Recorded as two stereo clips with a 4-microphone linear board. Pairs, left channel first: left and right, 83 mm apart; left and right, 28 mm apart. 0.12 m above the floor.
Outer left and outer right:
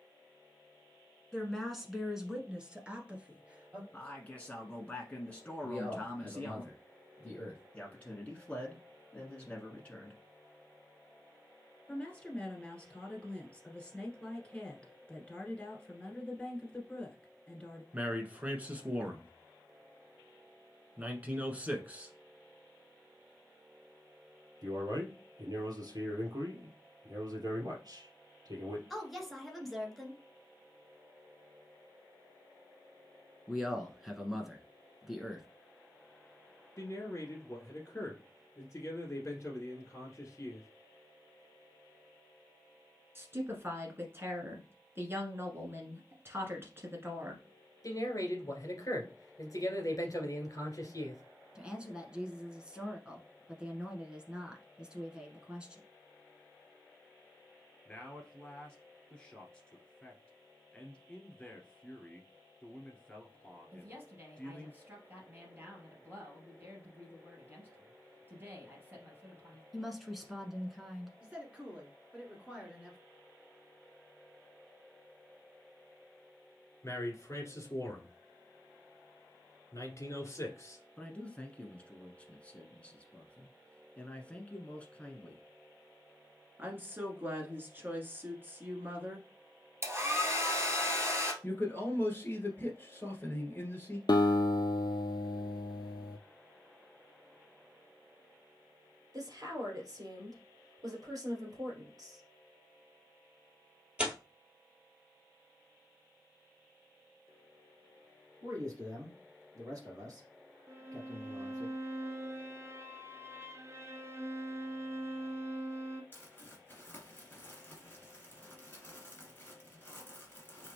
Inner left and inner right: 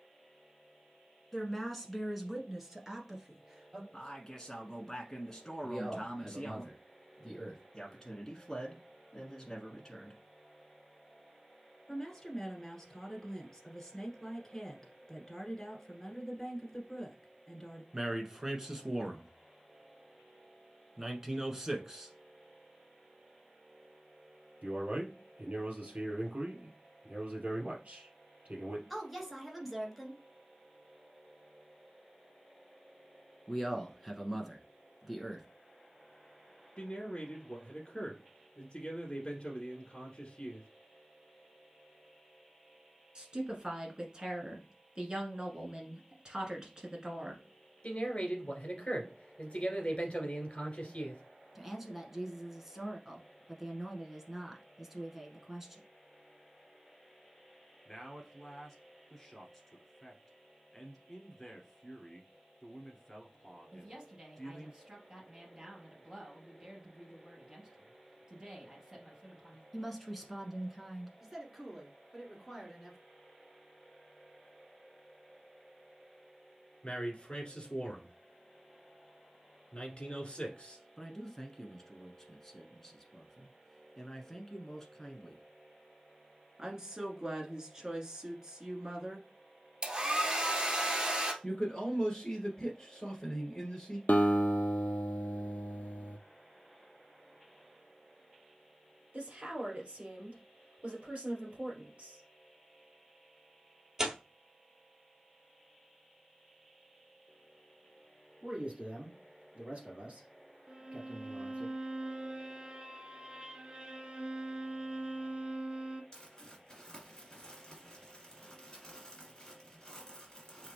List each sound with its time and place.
1.3 s a woman speaking: 5° left (ahead or behind), 1.2 m; by 3.8 s 15° right (ahead or behind), 2 m
3.9 s a man speaking: 20° left (ahead or behind), 1.1 m
5.6 s a man speaking: 15° left (ahead or behind), 1.9 m
7.7 s a man speaking: 15° left (ahead or behind), 1.4 m
11.9 s a woman speaking: 10° left (ahead or behind), 1.3 m
17.9 s a man speaking: 20° right (ahead or behind), 1.1 m
24.6 s a man speaking: 60° right (ahead or behind), 2.5 m
28.9 s a woman speaking: centre (ahead or behind), 1.7 m
33.5 s a man speaking: centre (ahead or behind), 1.1 m
36.8 s a man speaking: 30° left (ahead or behind), 1.3 m
43.1 s a woman speaking: 30° right (ahead or behind), 1.6 m
47.8 s a man speaking: 45° left (ahead or behind), 1.7 m
51.5 s a woman speaking: 10° right (ahead or behind), 1.1 m
57.9 s a man speaking: 15° left (ahead or behind), 1.5 m
63.7 s a woman speaking: 25° right (ahead or behind), 2 m
69.7 s a woman speaking: centre (ahead or behind), 1.1 m
71.2 s a man speaking: 15° right (ahead or behind), 1.8 m
76.8 s a man speaking: 40° left (ahead or behind), 1.6 m
81.0 s a man speaking: 15° left (ahead or behind), 1.1 m
86.6 s a woman speaking: 25° right (ahead or behind), 1.5 m
89.8 s a hair dryer: 35° right (ahead or behind), 1.3 m
91.4 s a man speaking: 25° left (ahead or behind), 1.3 m
94.1 s a guitar: 70° left (ahead or behind), 0.5 m
99.1 s a woman speaking: 50° right (ahead or behind), 2 m
104.0 s tearing paper: 15° right (ahead or behind), 1.4 m
108.4 s a man speaking: 40° right (ahead or behind), 2.5 m
110.7 s a violin: 40° right (ahead or behind), 0.6 m
116.1 s crumpling: 25° left (ahead or behind), 1.8 m